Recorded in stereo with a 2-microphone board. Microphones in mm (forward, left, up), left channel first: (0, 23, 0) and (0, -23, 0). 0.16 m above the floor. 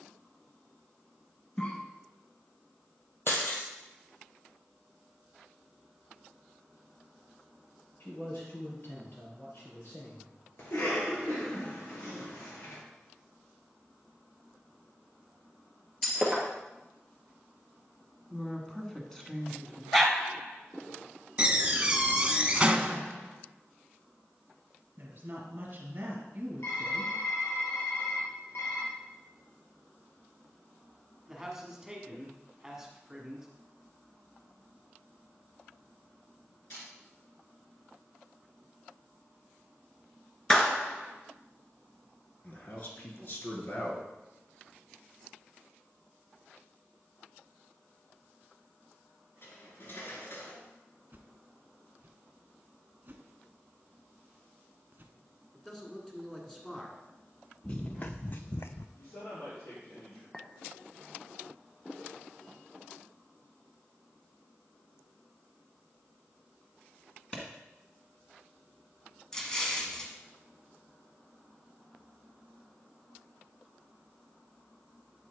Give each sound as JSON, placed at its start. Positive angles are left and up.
{"t": 1.6, "sound": "a cough", "side_deg": 25, "distance_m": 1.1}
{"t": 3.3, "sound": "breaking glass", "side_deg": 60, "distance_m": 1.5}
{"t": 8.0, "sound": "a man speaking", "side_deg": 50, "distance_m": 3.5}
{"t": 10.6, "sound": "a cough", "side_deg": 60, "distance_m": 3.5}
{"t": 16.0, "sound": "breaking glass", "side_deg": 0, "distance_m": 2.0}
{"t": 18.3, "sound": "a woman speaking", "side_deg": 10, "distance_m": 1.4}
{"t": 19.9, "sound": "a dog barking", "side_deg": 5, "distance_m": 2.0}
{"t": 21.4, "sound": "a door slam", "side_deg": -25, "distance_m": 0.8}
{"t": 25.0, "sound": "a woman speaking", "side_deg": -40, "distance_m": 1.9}
{"t": 26.6, "sound": "typing on a keyboard", "side_deg": 70, "distance_m": 1.8}
{"t": 31.3, "sound": "a man speaking", "side_deg": -10, "distance_m": 1.3}
{"t": 36.7, "sound": "a camera shutter", "side_deg": 55, "distance_m": 2.0}
{"t": 40.5, "sound": "a clap", "side_deg": 15, "distance_m": 2.0}
{"t": 42.4, "sound": "a man speaking", "side_deg": 45, "distance_m": 2.0}
{"t": 49.4, "sound": "cutlery clinking", "side_deg": 55, "distance_m": 1.6}
{"t": 51.1, "sound": "a whoosh", "side_deg": -45, "distance_m": 0.6}
{"t": 55.5, "sound": "a man speaking", "side_deg": 10, "distance_m": 1.7}
{"t": 57.6, "sound": "running footsteps", "side_deg": 25, "distance_m": 1.0}
{"t": 59.0, "sound": "a man speaking", "side_deg": 65, "distance_m": 4.5}
{"t": 60.3, "sound": "a clink", "side_deg": 15, "distance_m": 0.7}
{"t": 67.3, "sound": "a clap", "side_deg": 20, "distance_m": 1.5}
{"t": 69.3, "sound": "an explosion", "side_deg": 15, "distance_m": 1.1}